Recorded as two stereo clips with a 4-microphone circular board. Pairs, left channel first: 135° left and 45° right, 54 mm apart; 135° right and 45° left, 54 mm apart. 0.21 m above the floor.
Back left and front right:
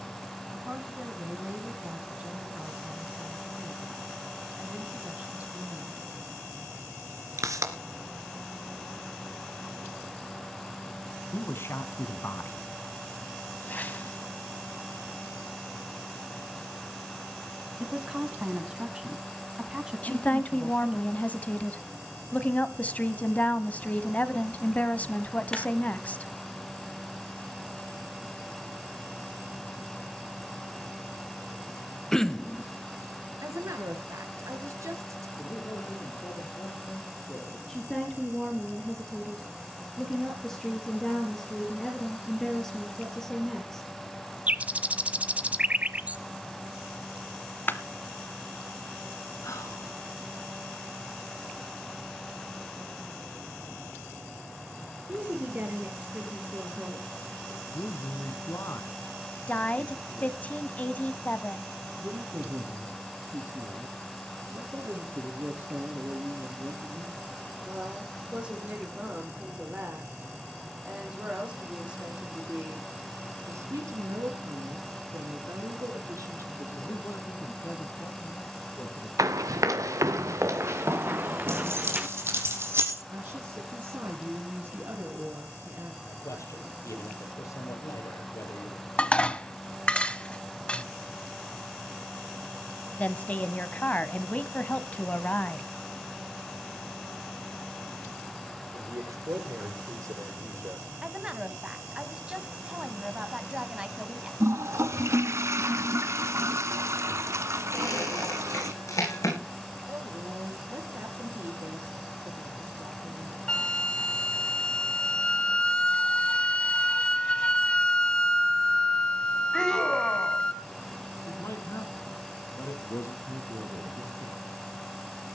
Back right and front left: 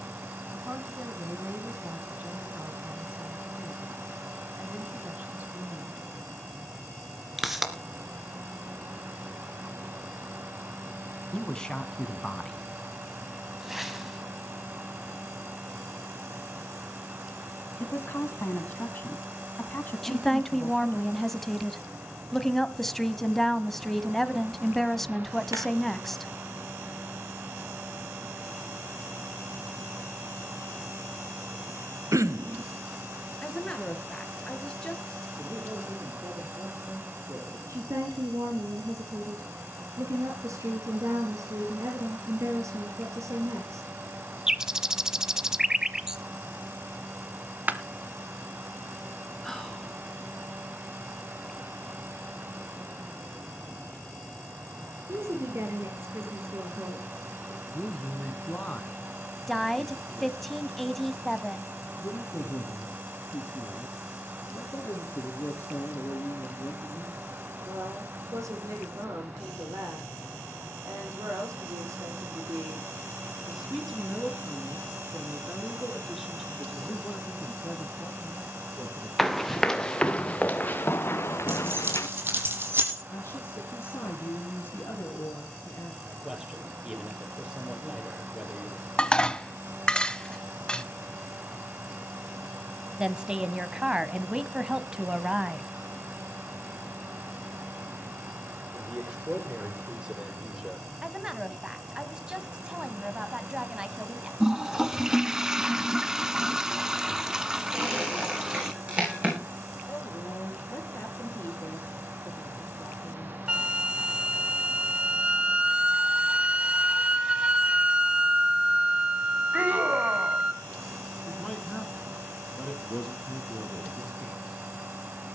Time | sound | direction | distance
0.5 | a woman speaking | 5° left | 1.8 m
7.4 | a pop | 40° right | 2.5 m
11.3 | a man speaking | 150° left | 1.6 m
13.6 | a whoosh | 125° left | 1.9 m
17.8 | a woman speaking | 110° right | 1.3 m
20.0 | a woman speaking | 145° left | 1.1 m
25.5 | a clap | 60° left | 4 m
32.1 | throat clearing | 55° left | 0.7 m
33.4 | a woman speaking | 65° right | 3 m
35.4 | a man speaking | 85° left | 5 m
37.7 | a woman speaking | 50° left | 4 m
44.5 | a bird | 20° right | 0.9 m
47.7 | a clap | 95° left | 1.3 m
49.4 | whispering | 140° left | 3.5 m
55.1 | a woman speaking | 10° left | 4.5 m
57.7 | a man speaking | 155° left | 2 m
59.5 | a woman speaking | 140° left | 1.0 m
62.0 | a man speaking | 90° right | 3.5 m
67.6 | a woman speaking | 25° left | 8 m
73.5 | a woman speaking | 40° right | 3.5 m
76.8 | a man speaking | 170° left | 1.8 m
79.2 | running footsteps | 50° right | 1.8 m
81.5 | keys jangling | 5° right | 5 m
83.1 | a woman speaking | 100° right | 3.5 m
86.1 | a man speaking | 115° left | 6 m
89.0 | dishes clattering | 175° left | 0.8 m
93.0 | a woman speaking | 105° left | 1.1 m
98.7 | a man speaking | 25° right | 8 m
101.0 | a woman speaking | 5° right | 1.6 m
104.4 | a toilet flushing | 35° right | 0.9 m
107.7 | a squeak | 110° left | 10 m
109.9 | a woman speaking | 90° right | 4.5 m
113.5 | a flute | 85° left | 1.1 m
119.5 | a scream | 65° left | 1.8 m
121.3 | a man speaking | 145° left | 2.5 m
123.3 | a man speaking | 35° right | 2.5 m